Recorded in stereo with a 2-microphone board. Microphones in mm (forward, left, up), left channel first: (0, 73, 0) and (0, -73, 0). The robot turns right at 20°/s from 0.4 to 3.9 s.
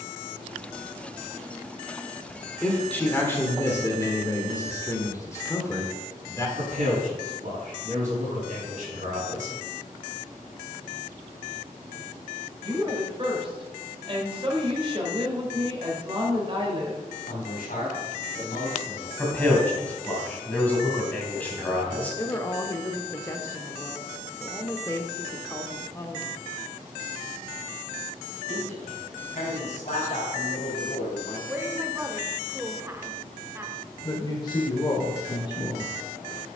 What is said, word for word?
If she actually missed and they they missed a string of circumference, that propelled you to blush. There was a look of anguish in her eyes. You are the first, and so you shall live with me as long as I live. Comes the sharp, the most propelled you to blush. There was a look of anguish in her eyes. They were all he really possessed in the world, the only place he could call his own. Instantly, Harrington splashed out in the middle of the door with one. Where is my brother? Cool, hi. Hi. Let me see you all once more.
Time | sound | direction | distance
2.6 | a man speaking | 10° left (ahead or behind) | 1.3 m
6.6 | a man speaking | 60° right (ahead or behind) | 4 m
12.6 | a woman speaking | 35° right (ahead or behind) | 2 m
17.3 | a man speaking | 70° left (ahead or behind) | 3.5 m
19.2 | a man speaking | 10° left (ahead or behind) | 2.5 m
22.2 | a woman speaking | 20° left (ahead or behind) | 0.7 m
28.5 | a man speaking | 55° left (ahead or behind) | 3 m
31.5 | a woman speaking | 15° right (ahead or behind) | 0.8 m
34.0 | a man speaking | 30° left (ahead or behind) | 1.6 m